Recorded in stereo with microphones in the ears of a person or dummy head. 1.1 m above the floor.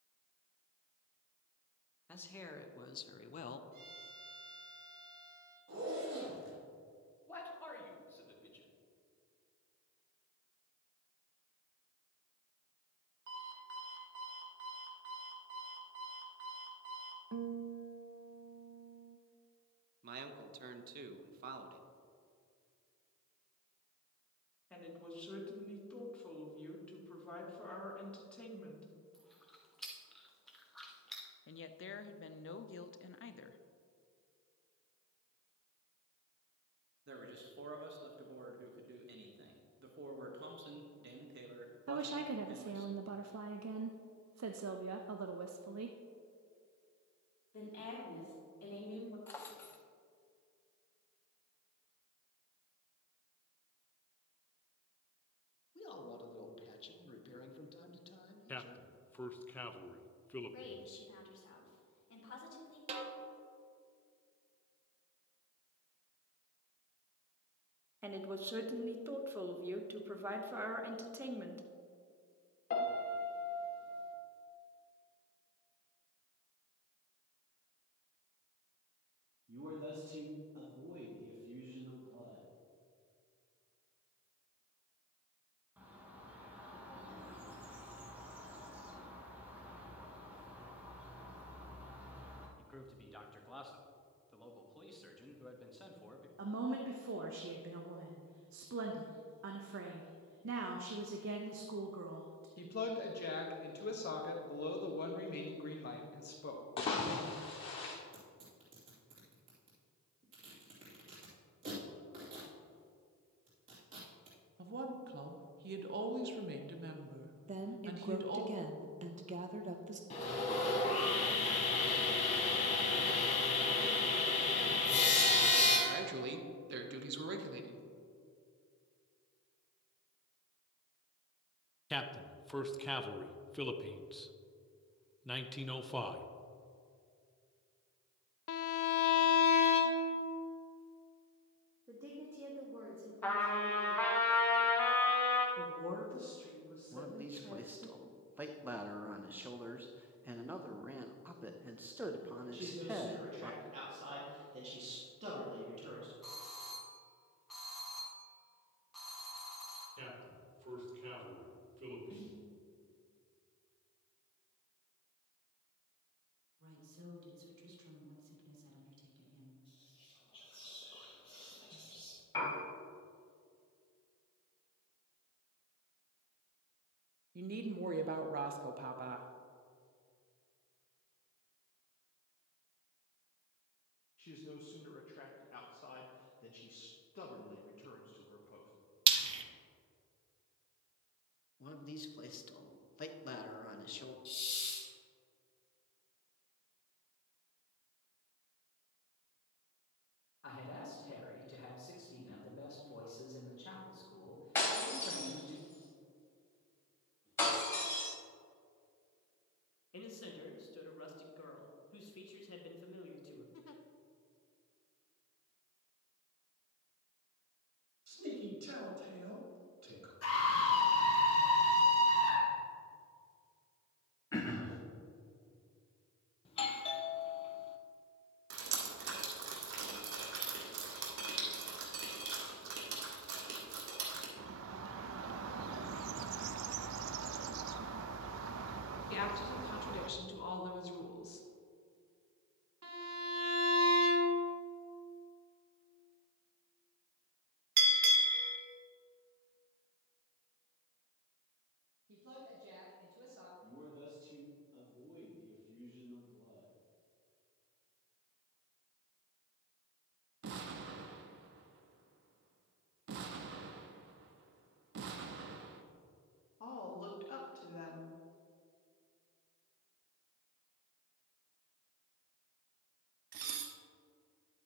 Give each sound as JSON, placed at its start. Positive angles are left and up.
{"t": 2.1, "sound": "a man speaking", "side_deg": 15, "distance_m": 1.1}
{"t": 3.7, "sound": "a violin", "side_deg": -50, "distance_m": 3.5}
{"t": 5.7, "sound": "a zipper", "side_deg": -75, "distance_m": 3.0}
{"t": 7.3, "sound": "a man speaking", "side_deg": 15, "distance_m": 2.0}
{"t": 13.3, "sound": "an alarm clock", "side_deg": -70, "distance_m": 1.4}
{"t": 17.3, "sound": "a guitar", "side_deg": -80, "distance_m": 0.7}
{"t": 20.0, "sound": "a man speaking", "side_deg": -45, "distance_m": 0.8}
{"t": 24.7, "sound": "a woman speaking", "side_deg": 10, "distance_m": 2.5}
{"t": 29.1, "sound": "chewing", "side_deg": 0, "distance_m": 1.1}
{"t": 31.5, "sound": "a woman speaking", "side_deg": 55, "distance_m": 0.6}
{"t": 37.1, "sound": "a man speaking", "side_deg": -55, "distance_m": 1.2}
{"t": 41.9, "sound": "a woman speaking", "side_deg": -75, "distance_m": 0.6}
{"t": 47.5, "sound": "a woman speaking", "side_deg": 45, "distance_m": 3.0}
{"t": 49.3, "sound": "a drawer", "side_deg": 15, "distance_m": 0.6}
{"t": 55.8, "sound": "a man speaking", "side_deg": 35, "distance_m": 1.4}
{"t": 58.5, "sound": "a man speaking", "side_deg": 10, "distance_m": 0.7}
{"t": 60.5, "sound": "a woman speaking", "side_deg": 75, "distance_m": 2.5}
{"t": 62.9, "sound": "a snare drum", "side_deg": -30, "distance_m": 1.0}
{"t": 68.0, "sound": "a woman speaking", "side_deg": -10, "distance_m": 0.8}
{"t": 72.7, "sound": "a piano", "side_deg": 55, "distance_m": 1.7}
{"t": 79.5, "sound": "a man speaking", "side_deg": -50, "distance_m": 1.5}
{"t": 85.8, "sound": "a bird", "side_deg": -5, "distance_m": 1.6}
{"t": 92.6, "sound": "a man speaking", "side_deg": 0, "distance_m": 1.2}
{"t": 96.4, "sound": "a woman speaking", "side_deg": -60, "distance_m": 0.8}
{"t": 102.6, "sound": "a woman speaking", "side_deg": 50, "distance_m": 1.2}
{"t": 106.8, "sound": "a splash", "side_deg": 25, "distance_m": 0.9}
{"t": 108.1, "sound": "tearing paper", "side_deg": -40, "distance_m": 2.5}
{"t": 114.6, "sound": "a woman speaking", "side_deg": -50, "distance_m": 0.8}
{"t": 117.5, "sound": "a woman speaking", "side_deg": -30, "distance_m": 0.6}
{"t": 120.1, "sound": "sawing", "side_deg": 40, "distance_m": 2.5}
{"t": 125.9, "sound": "a man speaking", "side_deg": -55, "distance_m": 0.9}
{"t": 131.9, "sound": "a man speaking", "side_deg": 5, "distance_m": 0.5}
{"t": 138.5, "sound": "a violin", "side_deg": 70, "distance_m": 0.5}
{"t": 141.9, "sound": "a woman speaking", "side_deg": -20, "distance_m": 2.0}
{"t": 143.2, "sound": "a trumpet", "side_deg": 10, "distance_m": 1.1}
{"t": 145.6, "sound": "a woman speaking", "side_deg": 10, "distance_m": 1.7}
{"t": 146.9, "sound": "a man speaking", "side_deg": -10, "distance_m": 0.5}
{"t": 152.5, "sound": "a man speaking", "side_deg": -35, "distance_m": 1.9}
{"t": 156.2, "sound": "a doorbell", "side_deg": 0, "distance_m": 1.7}
{"t": 160.0, "sound": "a man speaking", "side_deg": -40, "distance_m": 3.0}
{"t": 162.1, "sound": "a snare drum", "side_deg": 25, "distance_m": 1.7}
{"t": 166.6, "sound": "a woman speaking", "side_deg": -70, "distance_m": 3.0}
{"t": 169.7, "sound": "whispering", "side_deg": 20, "distance_m": 0.9}
{"t": 172.3, "sound": "a piano", "side_deg": 25, "distance_m": 3.5}
{"t": 177.3, "sound": "a woman speaking", "side_deg": -40, "distance_m": 0.6}
{"t": 184.2, "sound": "a man speaking", "side_deg": 40, "distance_m": 1.0}
{"t": 189.1, "sound": "frying", "side_deg": -25, "distance_m": 0.7}
{"t": 191.6, "sound": "a man speaking", "side_deg": 50, "distance_m": 1.1}
{"t": 194.2, "sound": "a hiss", "side_deg": 40, "distance_m": 2.0}
{"t": 200.4, "sound": "a man speaking", "side_deg": 75, "distance_m": 2.5}
{"t": 204.6, "sound": "breaking glass", "side_deg": 20, "distance_m": 3.5}
{"t": 209.9, "sound": "a man speaking", "side_deg": 75, "distance_m": 1.8}
{"t": 213.5, "sound": "a giggle", "side_deg": 80, "distance_m": 0.9}
{"t": 218.1, "sound": "a man speaking", "side_deg": -45, "distance_m": 3.5}
{"t": 220.2, "sound": "a scream", "side_deg": 75, "distance_m": 2.5}
{"t": 224.3, "sound": "throat clearing", "side_deg": 15, "distance_m": 0.9}
{"t": 226.4, "sound": "a doorbell", "side_deg": 30, "distance_m": 0.7}
{"t": 228.5, "sound": "dripping", "side_deg": -75, "distance_m": 1.8}
{"t": 234.4, "sound": "a bird", "side_deg": -75, "distance_m": 0.6}
{"t": 239.1, "sound": "a woman speaking", "side_deg": 50, "distance_m": 1.1}
{"t": 242.8, "sound": "a violin", "side_deg": -80, "distance_m": 2.0}
{"t": 247.8, "sound": "a bell", "side_deg": -60, "distance_m": 0.8}
{"t": 252.1, "sound": "a woman speaking", "side_deg": -65, "distance_m": 1.3}
{"t": 253.6, "sound": "a man speaking", "side_deg": -20, "distance_m": 3.5}
{"t": 260.4, "sound": "an explosion", "side_deg": -60, "distance_m": 0.6}
{"t": 266.6, "sound": "a woman speaking", "side_deg": 40, "distance_m": 1.5}
{"t": 273.3, "sound": "dishes clattering", "side_deg": -50, "distance_m": 0.6}